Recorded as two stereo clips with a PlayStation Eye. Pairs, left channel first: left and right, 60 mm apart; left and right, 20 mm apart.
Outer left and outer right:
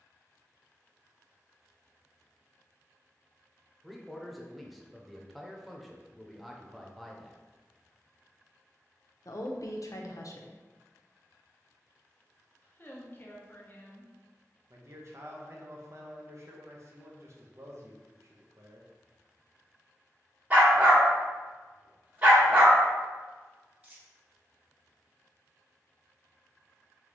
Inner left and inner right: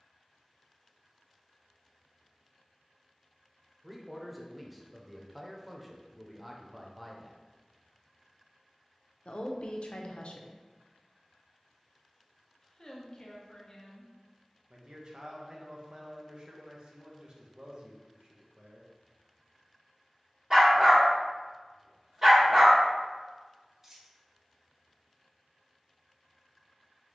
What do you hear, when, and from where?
3.8 s a man speaking: centre (ahead or behind), 0.6 m
9.2 s a woman speaking: 65° left (ahead or behind), 0.7 m
12.6 s a woman speaking: 35° left (ahead or behind), 1.0 m
14.7 s a man speaking: 50° right (ahead or behind), 0.9 m
20.5 s a dog barking: 25° right (ahead or behind), 1.2 m
23.8 s a dropped coin: 25° right (ahead or behind), 1.4 m